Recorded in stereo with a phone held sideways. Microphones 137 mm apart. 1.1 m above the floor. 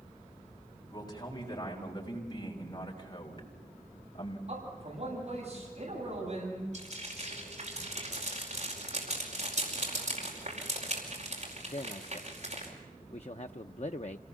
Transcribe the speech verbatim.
will tell me that I am a living being and not a code. I'm up from one place in a whirlwind. Then I said, we shall have to obliterate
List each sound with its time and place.
0.9 s a man speaking: 30° left (ahead or behind), 6.5 m; by 4.4 s 35° left (ahead or behind), 4.5 m
4.5 s a man speaking: 50° right (ahead or behind), 8.5 m
6.7 s frying: 60° right (ahead or behind), 5 m
11.7 s a man speaking: 50° left (ahead or behind), 0.5 m